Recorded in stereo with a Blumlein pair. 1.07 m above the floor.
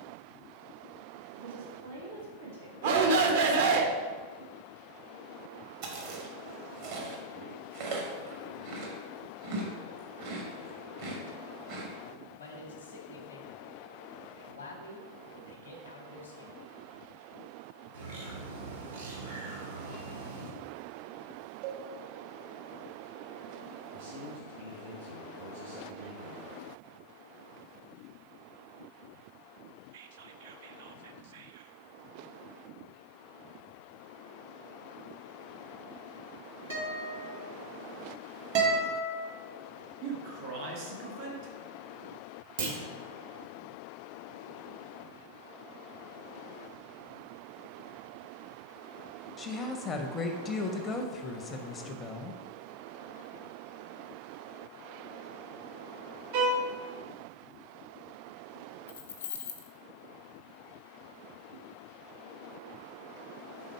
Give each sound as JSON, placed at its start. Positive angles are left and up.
{"t": 1.3, "sound": "a woman speaking", "azimuth_deg": -60, "distance_m": 3.0}
{"t": 2.8, "sound": "a shout", "azimuth_deg": -55, "distance_m": 1.0}
{"t": 5.8, "sound": "chewing", "azimuth_deg": -45, "distance_m": 1.2}
{"t": 12.4, "sound": "a man speaking", "azimuth_deg": 65, "distance_m": 0.9}
{"t": 17.9, "sound": "a bird", "azimuth_deg": -65, "distance_m": 1.6}
{"t": 21.6, "sound": "a cowbell", "azimuth_deg": -50, "distance_m": 1.1}
{"t": 23.9, "sound": "a man speaking", "azimuth_deg": -55, "distance_m": 1.5}
{"t": 29.9, "sound": "whispering", "azimuth_deg": -55, "distance_m": 0.5}
{"t": 36.7, "sound": "a guitar", "azimuth_deg": -60, "distance_m": 1.1}
{"t": 38.5, "sound": "a guitar", "azimuth_deg": -40, "distance_m": 1.2}
{"t": 40.0, "sound": "a man speaking", "azimuth_deg": -45, "distance_m": 1.7}
{"t": 42.6, "sound": "a clunk", "azimuth_deg": -55, "distance_m": 1.2}
{"t": 49.4, "sound": "a woman speaking", "azimuth_deg": 20, "distance_m": 0.6}
{"t": 56.3, "sound": "a violin", "azimuth_deg": -55, "distance_m": 1.3}
{"t": 58.9, "sound": "keys jangling", "azimuth_deg": 60, "distance_m": 0.8}